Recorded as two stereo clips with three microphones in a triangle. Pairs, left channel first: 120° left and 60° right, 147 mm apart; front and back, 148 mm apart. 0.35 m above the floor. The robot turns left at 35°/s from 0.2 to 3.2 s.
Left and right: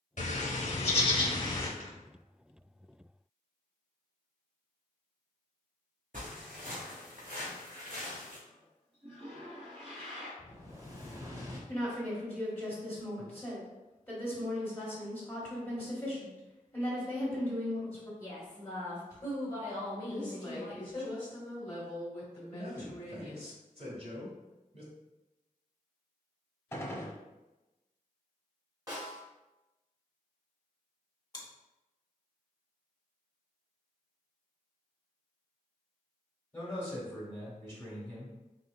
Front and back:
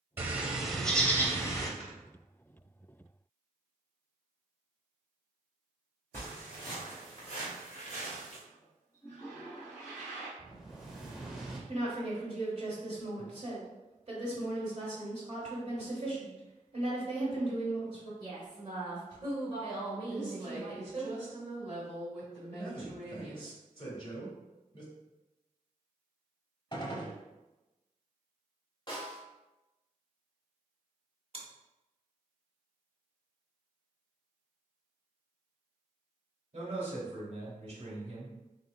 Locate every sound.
0.2 s a bird: 110° left, 0.7 m; by 1.7 s 55° left, 0.7 m
1.8 s snoring: 30° right, 1.4 m; by 2.0 s 40° right, 1.4 m
6.1 s footsteps: 70° right, 1.5 m; by 8.4 s 30° right, 2 m
8.5 s a toilet flushing: 60° right, 1.9 m
10.4 s an explosion: 95° right, 0.8 m
11.7 s a woman speaking: 170° right, 1.5 m
18.2 s a woman speaking: 160° left, 1.2 m
20.1 s a woman speaking: 165° right, 2.0 m
22.5 s a man speaking: 40° right, 1.4 m
26.7 s a gunshot: 50° left, 0.6 m
28.9 s a snare drum: 20° right, 1.6 m
31.3 s chewing: 165° left, 0.8 m
36.5 s a man speaking: 175° right, 1.6 m